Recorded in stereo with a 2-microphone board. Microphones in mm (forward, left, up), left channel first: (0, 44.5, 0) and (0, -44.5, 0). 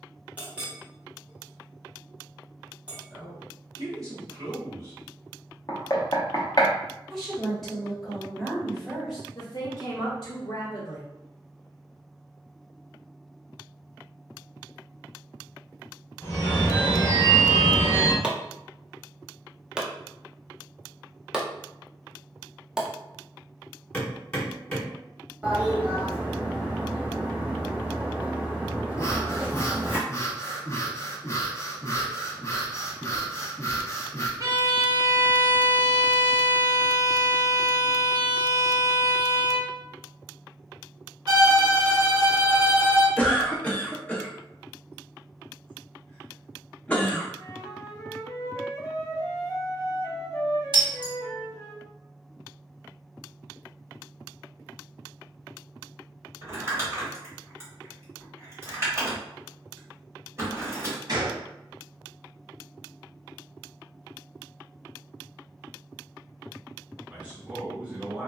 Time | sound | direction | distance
0.4 | a clink | 15° right (ahead or behind) | 1.1 m
3.1 | a man speaking | 40° right (ahead or behind) | 1.5 m
5.7 | knocking | 45° left (ahead or behind) | 0.6 m
7.1 | a woman speaking | centre (ahead or behind) | 1.5 m
9.3 | a woman speaking | 45° left (ahead or behind) | 0.9 m
16.2 | a phone ringing | 30° left (ahead or behind) | 0.7 m
18.2 | chopping | 10° right (ahead or behind) | 0.5 m
23.9 | hammering | 15° left (ahead or behind) | 1.4 m
25.4 | a toilet flushing | 20° right (ahead or behind) | 1.3 m
29.0 | breathing | 30° left (ahead or behind) | 0.6 m
34.4 | a violin | 40° right (ahead or behind) | 0.5 m
41.3 | a violin | 55° right (ahead or behind) | 1.3 m
43.2 | a cough | 15° left (ahead or behind) | 0.5 m
47.4 | a flute | 35° left (ahead or behind) | 1.3 m
50.7 | breaking glass | 60° right (ahead or behind) | 0.7 m
56.4 | crumpling | 30° right (ahead or behind) | 1.5 m
61.1 | a gunshot | 50° right (ahead or behind) | 1.1 m
67.1 | a man speaking | 15° right (ahead or behind) | 0.9 m